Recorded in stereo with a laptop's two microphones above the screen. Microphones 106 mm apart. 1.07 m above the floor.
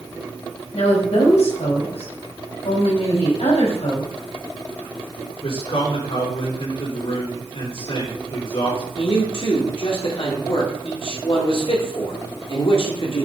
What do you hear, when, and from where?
0.7 s a woman speaking: 70° left (ahead or behind), 3.5 m
5.4 s a man speaking: 50° left (ahead or behind), 4 m
9.0 s a man speaking: 55° left (ahead or behind), 1.6 m